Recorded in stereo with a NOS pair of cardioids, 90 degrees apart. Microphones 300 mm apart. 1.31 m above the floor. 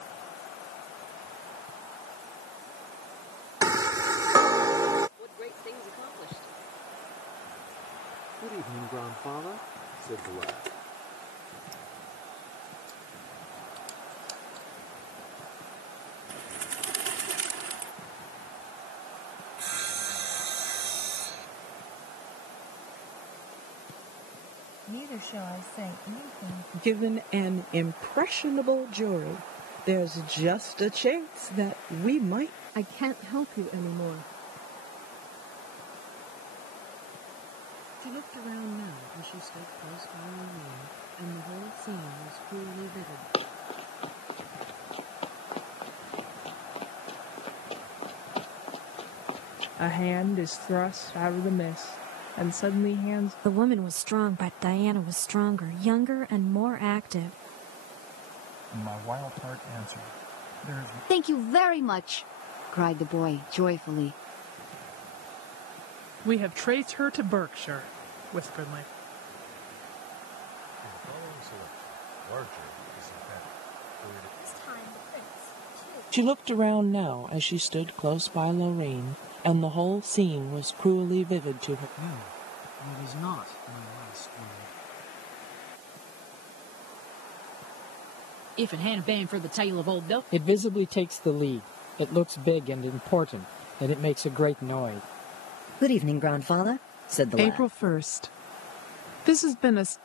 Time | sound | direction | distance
3.6 | a chime | 10° right | ?
5.2 | a woman speaking | 35° left | ?
8.4 | a man speaking | 5° left | ?
10.2 | a zipper | 40° right | ?
16.3 | a bird | 45° right | ?
19.6 | sawing | 65° right | ?
24.9 | a woman speaking | 10° left | ?
26.7 | a woman speaking | 30° right | ?
32.8 | a woman speaking | 55° right | ?
38.0 | a woman speaking | 30° right | ?
43.3 | running footsteps | 20° left | ?
49.8 | a woman speaking | 40° left | ?
53.5 | a woman speaking | 65° right | ?
58.7 | a man speaking | 10° right | ?
61.1 | a woman speaking | 55° left | ?
66.2 | a woman speaking | 45° right | ?
70.8 | a man speaking | 55° right | ?
74.4 | a woman speaking | 45° left | ?
76.1 | a woman speaking | 20° right | ?
82.0 | a man speaking | 60° left | ?
88.6 | a woman speaking | 50° right | ?
90.3 | a man speaking | 20° left | ?
95.8 | a man speaking | 30° left | ?
97.4 | a woman speaking | 55° left | ?